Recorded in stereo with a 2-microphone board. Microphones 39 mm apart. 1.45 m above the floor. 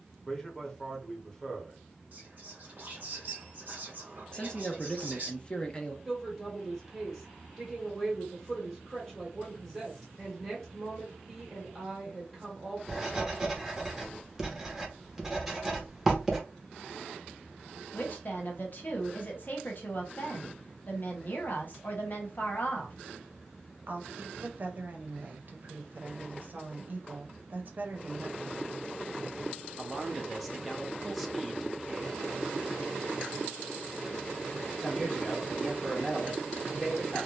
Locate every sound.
0.3 s a man speaking: 15° left (ahead or behind), 1.0 m
2.1 s whispering: 45° right (ahead or behind), 1.4 m
4.3 s a man speaking: 25° left (ahead or behind), 0.6 m
6.0 s a woman speaking: 15° right (ahead or behind), 1.5 m
12.9 s writing: 5° right (ahead or behind), 0.9 m
17.9 s a woman speaking: 50° left (ahead or behind), 1.0 m
23.9 s a woman speaking: 45° right (ahead or behind), 0.7 m
29.8 s a man speaking: 5° right (ahead or behind), 0.7 m
34.8 s a man speaking: 10° left (ahead or behind), 0.7 m